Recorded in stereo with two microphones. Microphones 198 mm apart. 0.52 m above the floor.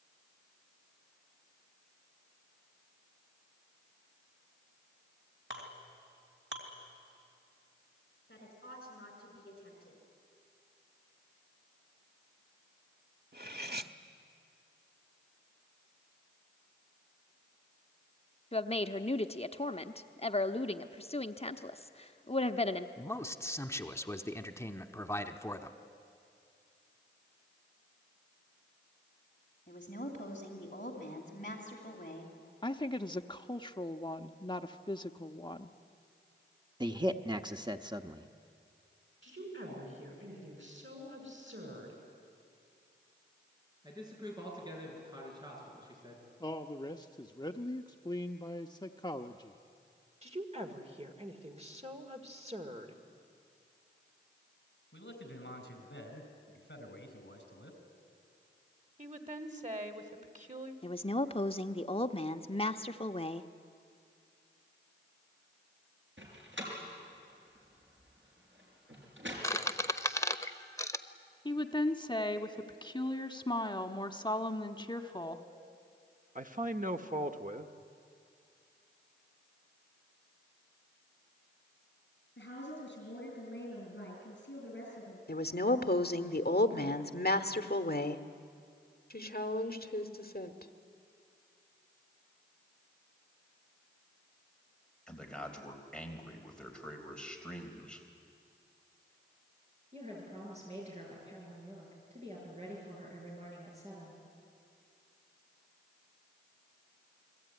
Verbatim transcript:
That it ought not to be attempted. To have made her nudity a torment, ever eluding and pursuing Tantalus, would have been an... Most sumptuous was the entertainment provided for them. There was no opposing the old man's masterful way. I think it is a cultural one, not a physical one. They hit, Naxos said suddenly. Did you ever hear anything so absurd? I disapprove altogether of this cottage hospital, she said. All the rest is readily explained by psychology. Did you ever hear anything so absurd? We lifted him onto the bed, a featherweight he was to lift. He would then say with a peculiar... There was no opposing the old man's masterful way. He would then say with a peculiar smile more solemn than cheerful, I find no fault with. The houses which bordered the lane on the right concealed the rest of them. There was no opposing the old man's masterful way. She challenged his dissent. And the gods were angry with their traitorous streams. You heard the promise made to her by Caroline Willock, to be up and ready for her every morning at seven.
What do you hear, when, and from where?
5.5 s a clink: 70° right (ahead or behind), 3 m
8.3 s a woman speaking: 50° left (ahead or behind), 7 m
13.3 s cutlery clinking: 55° right (ahead or behind), 0.9 m
18.5 s a woman speaking: 30° left (ahead or behind), 0.7 m
23.0 s a man speaking: 15° left (ahead or behind), 1.0 m
29.7 s a woman speaking: 40° left (ahead or behind), 2.5 m
32.6 s a woman speaking: 25° left (ahead or behind), 0.7 m
36.8 s a man speaking: 20° right (ahead or behind), 0.9 m
39.2 s a woman speaking: 75° right (ahead or behind), 7 m
43.8 s a man speaking: 20° right (ahead or behind), 7 m
46.4 s a man speaking: 20° left (ahead or behind), 0.7 m
50.2 s a woman speaking: 35° right (ahead or behind), 2.0 m
54.9 s a man speaking: 60° left (ahead or behind), 4 m
59.0 s a woman speaking: 40° right (ahead or behind), 1.7 m
60.8 s a woman speaking: 30° left (ahead or behind), 0.9 m
66.2 s a door slam: 75° right (ahead or behind), 5.5 m
69.4 s a squeak: 15° left (ahead or behind), 0.9 m
71.5 s a woman speaking: 25° left (ahead or behind), 1.1 m
76.3 s a man speaking: 40° right (ahead or behind), 1.0 m
82.4 s a woman speaking: 65° left (ahead or behind), 6 m
85.3 s a woman speaking: 55° left (ahead or behind), 1.2 m
89.1 s a woman speaking: 50° left (ahead or behind), 1.3 m
95.1 s a man speaking: 5° left (ahead or behind), 3.5 m
99.9 s a woman speaking: 35° right (ahead or behind), 8.5 m